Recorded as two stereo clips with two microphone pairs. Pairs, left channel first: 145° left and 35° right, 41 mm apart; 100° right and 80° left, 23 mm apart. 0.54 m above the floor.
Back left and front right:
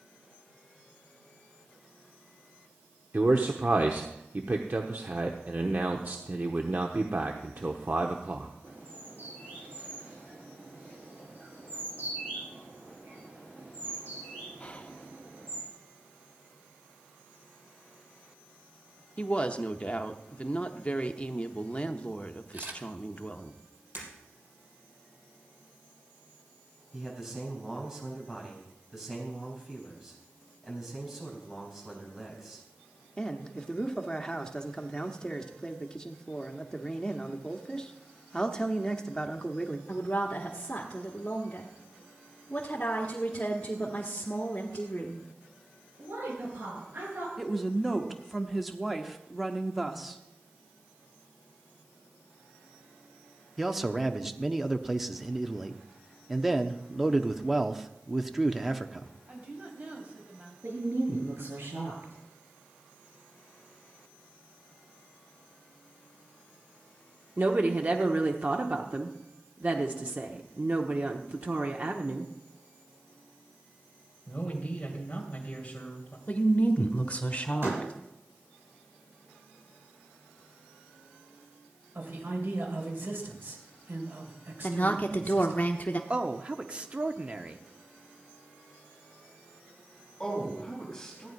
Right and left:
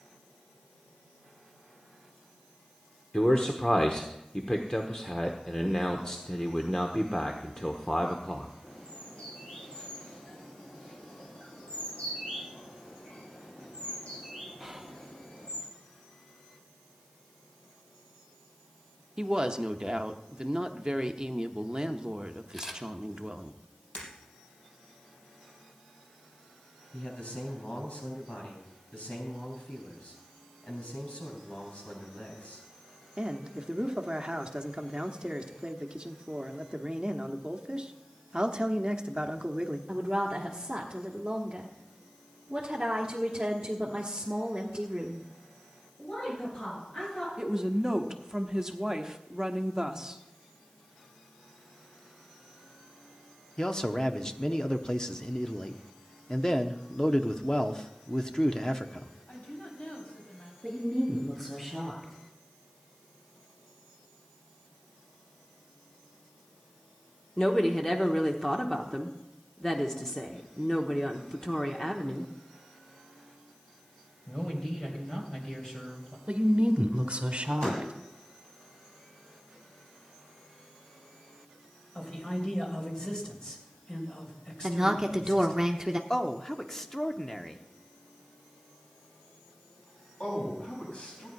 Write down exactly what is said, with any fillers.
To her surprise, he picked up his hat and announced that he would not be back until five o'clock. He was, no doubt, the not very amiable landlord of this charming dwelling. He had the same long, slender body, the same long feelers, and the same sort of long, slender legs. And if the roof of our house doesn't come downstairs to plague the kitchen floor and let the rain in on the goldfish, I'll tell you next about Uncle Wiggily. I would rather have sat a little longer. What had I to return to but my small empty room? Why, Papa? I thought... It was a note from his wife running thus. He also ravaged many other places in Italy, and then, loaded with wealth, withdrew to Africa. I do not know, said the man. But you needn't look so shocked. Nobody had ever really thought about them. That is to say, nobody on Plutoria Avenue. No, indeed, I do not, my dear sir. But you needn't look so shocked. Of the idea of existence and of external... A knock at the door rang through the... Oh, how extraordinary. Oh, how extraordinary.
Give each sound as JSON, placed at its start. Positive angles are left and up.
{"t": 3.1, "sound": "a man speaking", "azimuth_deg": -45, "distance_m": 1.0}
{"t": 8.6, "sound": "a bird", "azimuth_deg": -75, "distance_m": 5.5}
{"t": 14.6, "sound": "whispering", "azimuth_deg": 145, "distance_m": 0.7}
{"t": 19.2, "sound": "a woman speaking", "azimuth_deg": 105, "distance_m": 0.8}
{"t": 22.5, "sound": "a camera shutter", "azimuth_deg": -15, "distance_m": 1.7}
{"t": 23.9, "sound": "breaking glass", "azimuth_deg": -60, "distance_m": 4.0}
{"t": 26.9, "sound": "a man speaking", "azimuth_deg": -120, "distance_m": 4.5}
{"t": 33.2, "sound": "a man speaking", "azimuth_deg": 80, "distance_m": 1.1}
{"t": 39.9, "sound": "a woman speaking", "azimuth_deg": 125, "distance_m": 1.6}
{"t": 46.0, "sound": "a woman speaking", "azimuth_deg": -55, "distance_m": 9.5}
{"t": 47.4, "sound": "a woman speaking", "azimuth_deg": 45, "distance_m": 1.1}
{"t": 53.6, "sound": "a man speaking", "azimuth_deg": -115, "distance_m": 0.7}
{"t": 59.3, "sound": "a woman speaking", "azimuth_deg": -85, "distance_m": 3.5}
{"t": 60.6, "sound": "a woman speaking", "azimuth_deg": -25, "distance_m": 9.0}
{"t": 67.4, "sound": "a woman speaking", "azimuth_deg": -35, "distance_m": 1.0}
{"t": 74.3, "sound": "a man speaking", "azimuth_deg": -160, "distance_m": 2.5}
{"t": 76.3, "sound": "a woman speaking", "azimuth_deg": 95, "distance_m": 1.4}
{"t": 77.6, "sound": "a door slam", "azimuth_deg": -55, "distance_m": 6.0}
{"t": 82.0, "sound": "a man speaking", "azimuth_deg": -45, "distance_m": 3.0}
{"t": 84.6, "sound": "a woman speaking", "azimuth_deg": 140, "distance_m": 0.8}
{"t": 86.1, "sound": "a man speaking", "azimuth_deg": -40, "distance_m": 0.8}
{"t": 90.2, "sound": "a man speaking", "azimuth_deg": -140, "distance_m": 4.5}